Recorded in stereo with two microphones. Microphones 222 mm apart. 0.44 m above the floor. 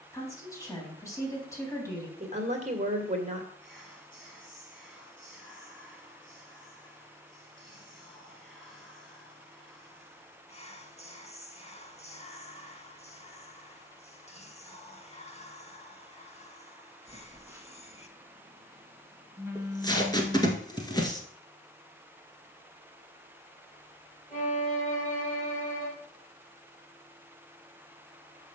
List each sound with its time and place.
0.1 s a woman speaking: 15° left (ahead or behind), 4 m
2.2 s a woman speaking: 30° right (ahead or behind), 1.9 m
3.6 s whispering: 5° left (ahead or behind), 4.5 m
10.5 s whispering: 30° left (ahead or behind), 1.1 m
17.1 s a phone buzzing: 15° right (ahead or behind), 1.6 m
19.6 s tape being pulled: 15° left (ahead or behind), 1.6 m
24.3 s a violin: 35° left (ahead or behind), 5 m